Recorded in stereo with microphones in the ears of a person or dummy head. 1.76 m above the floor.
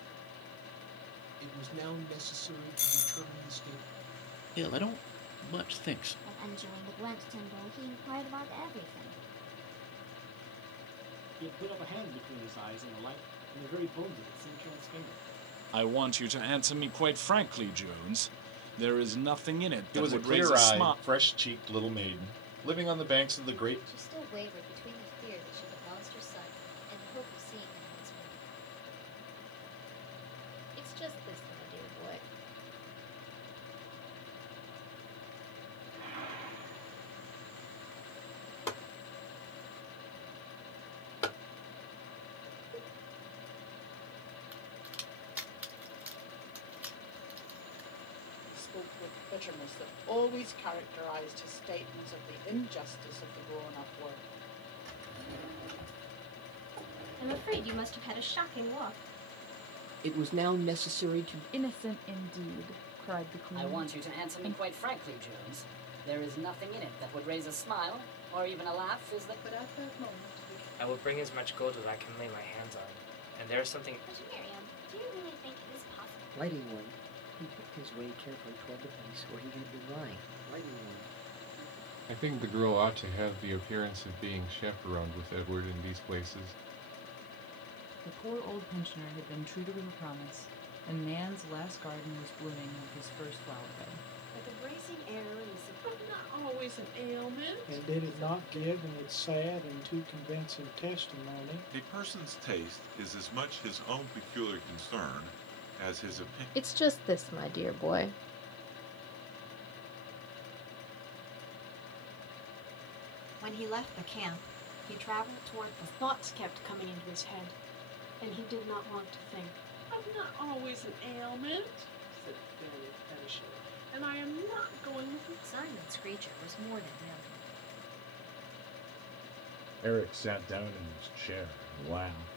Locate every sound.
1.4 s a man speaking: 75° right (ahead or behind), 1.5 m
2.8 s a doorbell: 50° left (ahead or behind), 1.1 m
4.6 s a man speaking: 40° left (ahead or behind), 0.6 m
6.2 s a woman speaking: 15° right (ahead or behind), 0.7 m
11.4 s a man speaking: 20° right (ahead or behind), 1.3 m
15.7 s a man speaking: 60° right (ahead or behind), 0.5 m
19.9 s a man speaking: 20° right (ahead or behind), 1.3 m
23.9 s a woman speaking: 20° left (ahead or behind), 2 m
30.8 s a woman speaking: 30° left (ahead or behind), 1.4 m
35.9 s a whoosh: 25° right (ahead or behind), 1.7 m
38.7 s chopping: 15° left (ahead or behind), 2 m
42.7 s a cowbell: 10° right (ahead or behind), 0.5 m
44.5 s a crack: 5° right (ahead or behind), 0.7 m
48.5 s a woman speaking: 30° left (ahead or behind), 1.8 m
54.9 s a drawer: 35° right (ahead or behind), 1.8 m
57.2 s a woman speaking: 30° right (ahead or behind), 1.7 m
60.0 s a man speaking: 25° right (ahead or behind), 0.5 m
61.5 s a woman speaking: 5° right (ahead or behind), 0.8 m
63.5 s a man speaking: 45° right (ahead or behind), 1.6 m
69.4 s a woman speaking: 45° left (ahead or behind), 1.0 m
70.8 s a man speaking: 45° left (ahead or behind), 1.5 m
74.1 s a woman speaking: 15° left (ahead or behind), 2 m
76.3 s a man speaking: 5° right (ahead or behind), 0.7 m
80.5 s a man speaking: 60° right (ahead or behind), 1.4 m
82.1 s a man speaking: 25° right (ahead or behind), 0.6 m
88.0 s a woman speaking: 10° left (ahead or behind), 0.5 m
94.3 s a woman speaking: 10° left (ahead or behind), 2 m
95.8 s a woman speaking: 45° right (ahead or behind), 1.2 m
97.7 s a man speaking: 20° left (ahead or behind), 1.2 m
101.7 s a man speaking: 65° right (ahead or behind), 0.9 m
106.5 s a woman speaking: 20° left (ahead or behind), 0.6 m
113.4 s a woman speaking: 10° left (ahead or behind), 2.5 m
116.0 s a woman speaking: 30° left (ahead or behind), 1.5 m
119.9 s a woman speaking: 30° right (ahead or behind), 1.5 m
125.4 s a woman speaking: 40° right (ahead or behind), 1.1 m
129.8 s a man speaking: 15° right (ahead or behind), 0.6 m